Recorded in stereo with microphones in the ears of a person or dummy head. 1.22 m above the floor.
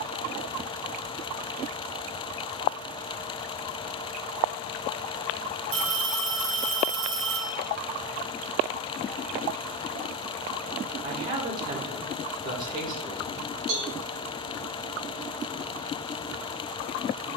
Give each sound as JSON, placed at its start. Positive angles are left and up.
{"t": 5.7, "sound": "a phone ringing", "side_deg": -85, "distance_m": 3.5}
{"t": 11.0, "sound": "a man speaking", "side_deg": -40, "distance_m": 1.1}
{"t": 13.7, "sound": "a cowbell", "side_deg": -80, "distance_m": 2.5}